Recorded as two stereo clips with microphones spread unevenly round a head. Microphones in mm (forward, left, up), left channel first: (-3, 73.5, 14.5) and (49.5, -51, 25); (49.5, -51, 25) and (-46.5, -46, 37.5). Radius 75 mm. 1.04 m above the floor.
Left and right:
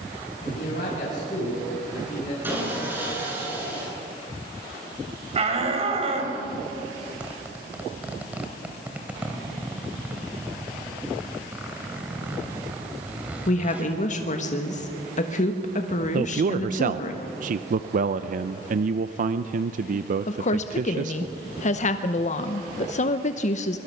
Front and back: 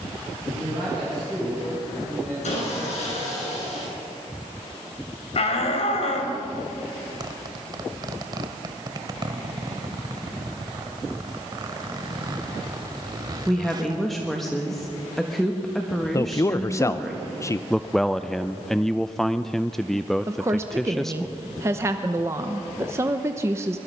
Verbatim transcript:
We have English horses, a coupe, a barouche. Though pure herself, she look well at him, and you will find him to be both of the fictitious. Of course, pickaninny has happened along, but some of its uses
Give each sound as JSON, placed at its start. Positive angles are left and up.
{"t": 0.4, "sound": "a man speaking", "azimuth_deg": 85, "distance_m": 7.5}
{"t": 2.4, "sound": "sawing", "azimuth_deg": 10, "distance_m": 9.5}
{"t": 5.3, "sound": "a shout", "azimuth_deg": -20, "distance_m": 4.5}
{"t": 7.2, "sound": "a zipper", "azimuth_deg": -145, "distance_m": 1.5}
{"t": 13.5, "sound": "a woman speaking", "azimuth_deg": 85, "distance_m": 1.3}
{"t": 16.1, "sound": "a man speaking", "azimuth_deg": -50, "distance_m": 0.5}
{"t": 17.7, "sound": "a man speaking", "azimuth_deg": -85, "distance_m": 0.6}
{"t": 20.3, "sound": "a woman speaking", "azimuth_deg": 110, "distance_m": 0.8}